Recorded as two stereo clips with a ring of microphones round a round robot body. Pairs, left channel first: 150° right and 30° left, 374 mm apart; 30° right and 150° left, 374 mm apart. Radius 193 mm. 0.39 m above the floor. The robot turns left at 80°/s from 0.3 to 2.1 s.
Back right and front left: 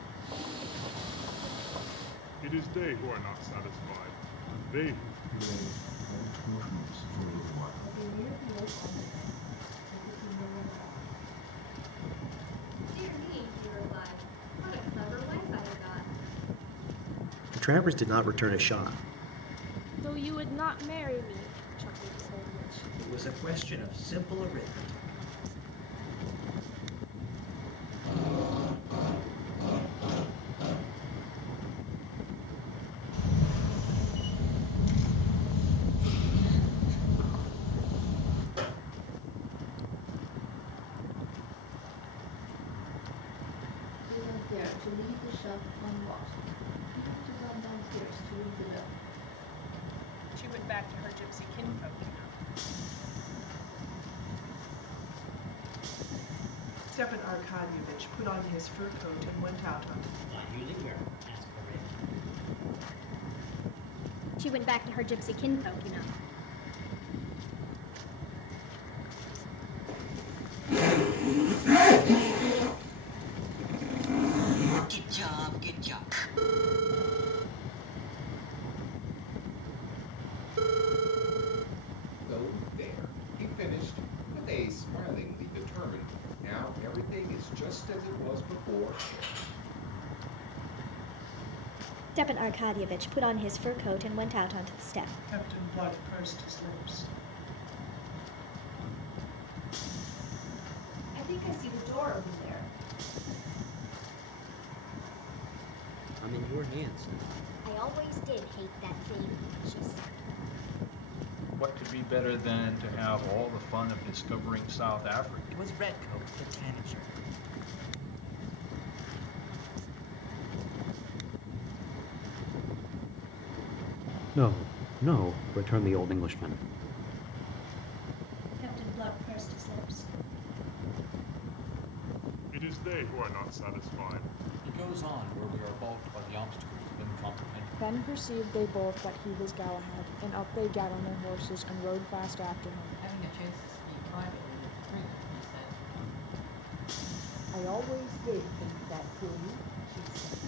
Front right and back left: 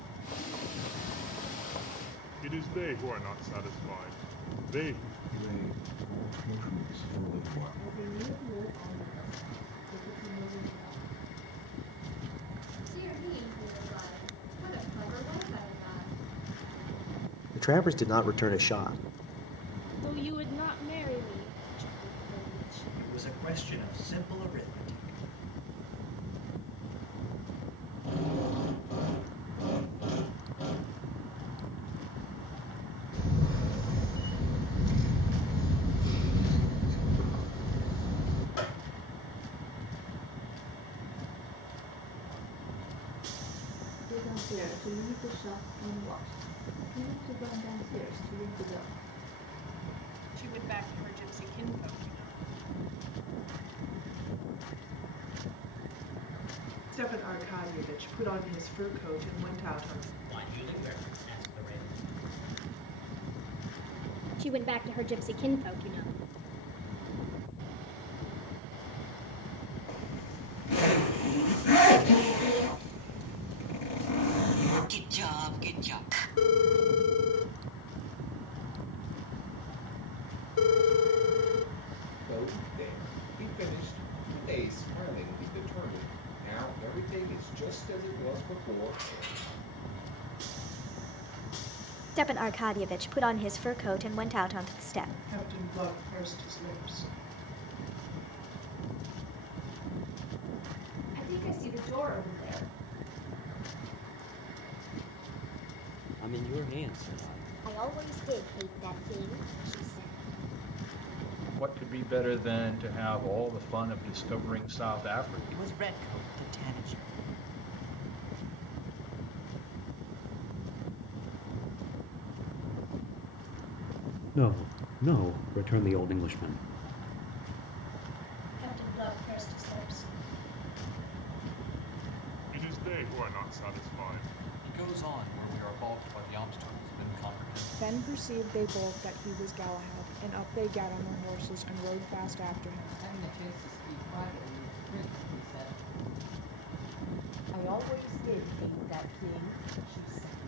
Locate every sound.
2.4 s a man speaking: 115° right, 1.0 m
5.3 s a man speaking: 95° right, 4.5 m
7.8 s a woman speaking: 115° right, 4 m
12.9 s a woman speaking: 130° right, 5.5 m
17.6 s a man speaking: 40° left, 0.8 m
20.0 s a woman speaking: 70° right, 0.8 m
23.0 s a man speaking: 60° right, 5.5 m
28.0 s a drill: 105° right, 9 m
33.1 s a camera shutter: 110° right, 3 m
38.6 s a gunshot: 45° right, 5 m
44.0 s a woman speaking: 120° right, 5.5 m
50.4 s a woman speaking: 145° right, 3 m
56.9 s a woman speaking: 115° right, 4.5 m
60.3 s a man speaking: 40° right, 7.5 m
64.4 s a woman speaking: 150° right, 1.0 m
69.9 s a zipper: 55° right, 9 m
74.9 s singing: 110° left, 1.2 m
76.4 s a phone ringing: 10° right, 0.8 m
82.3 s a man speaking: 100° right, 9.5 m
88.9 s a rattle: 95° right, 9.5 m
92.2 s a woman speaking: 55° left, 0.8 m
95.3 s a woman speaking: 130° right, 8 m
101.1 s a woman speaking: 95° right, 7.5 m
106.2 s a man speaking: 20° left, 0.8 m
107.7 s a woman speaking: 110° right, 2.5 m
111.6 s a man speaking: 120° right, 1.9 m
115.5 s a man speaking: 170° left, 1.5 m
124.3 s a man speaking: 55° right, 0.8 m
128.6 s a woman speaking: 35° right, 9 m
132.5 s a man speaking: 175° left, 1.3 m
134.6 s a man speaking: 40° right, 3 m
137.8 s a woman speaking: 155° left, 0.8 m
143.0 s a man speaking: 110° right, 3 m
147.5 s a woman speaking: 50° right, 1.8 m